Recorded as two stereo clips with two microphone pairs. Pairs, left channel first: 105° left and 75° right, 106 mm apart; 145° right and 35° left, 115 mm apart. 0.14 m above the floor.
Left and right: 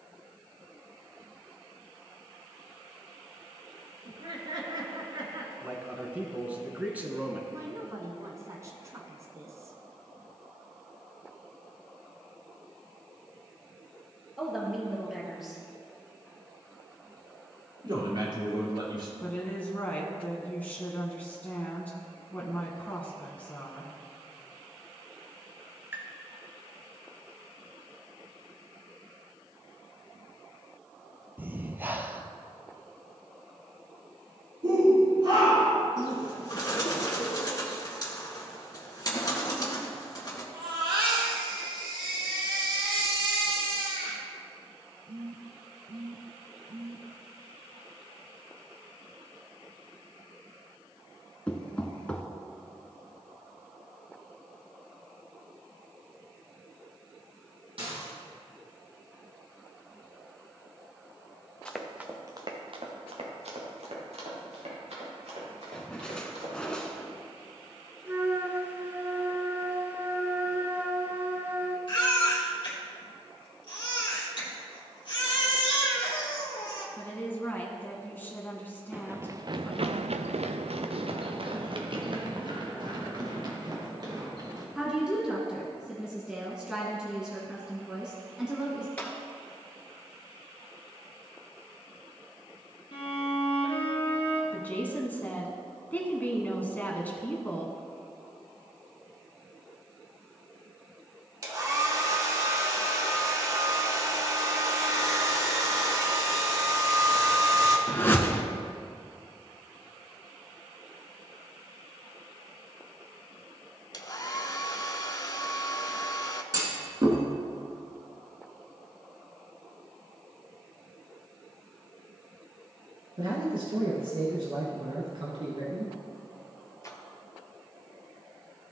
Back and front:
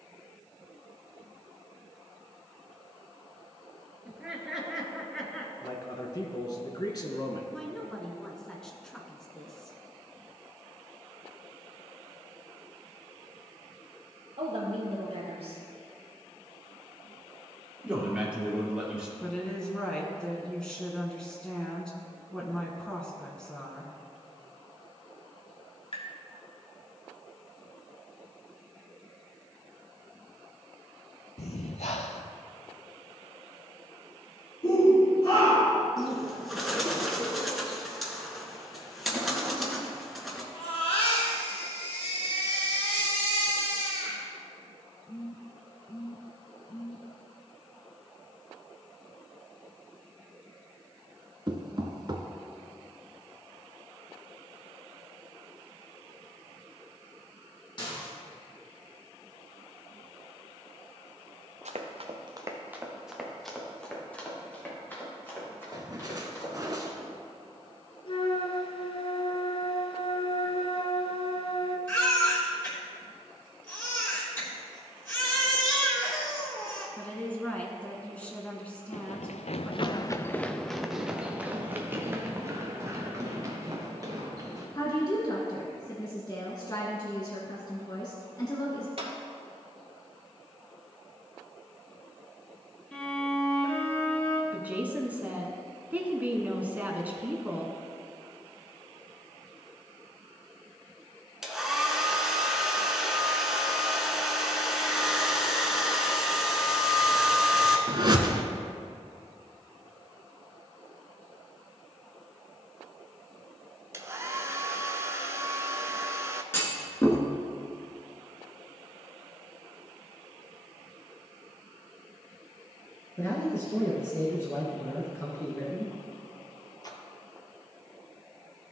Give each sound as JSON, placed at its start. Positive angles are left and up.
{"t": 4.0, "sound": "laughter", "azimuth_deg": -45, "distance_m": 2.5}
{"t": 5.6, "sound": "a man speaking", "azimuth_deg": -140, "distance_m": 1.4}
{"t": 7.5, "sound": "a woman speaking", "azimuth_deg": -65, "distance_m": 1.3}
{"t": 14.4, "sound": "a woman speaking", "azimuth_deg": 10, "distance_m": 2.5}
{"t": 17.8, "sound": "a man speaking", "azimuth_deg": -45, "distance_m": 3.0}
{"t": 19.2, "sound": "a woman speaking", "azimuth_deg": 145, "distance_m": 1.3}
{"t": 25.9, "sound": "tapping", "azimuth_deg": -140, "distance_m": 1.6}
{"t": 31.4, "sound": "breathing", "azimuth_deg": -145, "distance_m": 0.6}
{"t": 34.6, "sound": "a shout", "azimuth_deg": -100, "distance_m": 3.0}
{"t": 36.0, "sound": "a bird", "azimuth_deg": 120, "distance_m": 1.8}
{"t": 40.5, "sound": "a baby crying", "azimuth_deg": -115, "distance_m": 3.0}
{"t": 45.1, "sound": "a phone buzzing", "azimuth_deg": -95, "distance_m": 1.3}
{"t": 51.5, "sound": "knocking", "azimuth_deg": 30, "distance_m": 0.9}
{"t": 57.8, "sound": "dishes clattering", "azimuth_deg": -100, "distance_m": 3.5}
{"t": 61.6, "sound": "running footsteps", "azimuth_deg": 25, "distance_m": 1.4}
{"t": 65.7, "sound": "a splash", "azimuth_deg": 30, "distance_m": 1.3}
{"t": 68.1, "sound": "a flute", "azimuth_deg": -140, "distance_m": 0.8}
{"t": 71.9, "sound": "a baby crying", "azimuth_deg": 145, "distance_m": 3.0}
{"t": 77.0, "sound": "a woman speaking", "azimuth_deg": 150, "distance_m": 1.5}
{"t": 78.9, "sound": "running footsteps", "azimuth_deg": -150, "distance_m": 0.9}
{"t": 84.8, "sound": "a woman speaking", "azimuth_deg": -150, "distance_m": 1.6}
{"t": 89.0, "sound": "a clap", "azimuth_deg": 35, "distance_m": 2.0}
{"t": 92.9, "sound": "a violin", "azimuth_deg": 135, "distance_m": 1.9}
{"t": 94.5, "sound": "a woman speaking", "azimuth_deg": 70, "distance_m": 1.1}
{"t": 101.4, "sound": "a hair dryer", "azimuth_deg": -50, "distance_m": 1.2}
{"t": 107.9, "sound": "a whoosh", "azimuth_deg": 45, "distance_m": 0.9}
{"t": 113.9, "sound": "a hair dryer", "azimuth_deg": 80, "distance_m": 0.6}
{"t": 116.5, "sound": "a clunk", "azimuth_deg": -90, "distance_m": 1.8}
{"t": 123.2, "sound": "a man speaking", "azimuth_deg": -85, "distance_m": 1.8}
{"t": 126.8, "sound": "a splash", "azimuth_deg": 160, "distance_m": 1.0}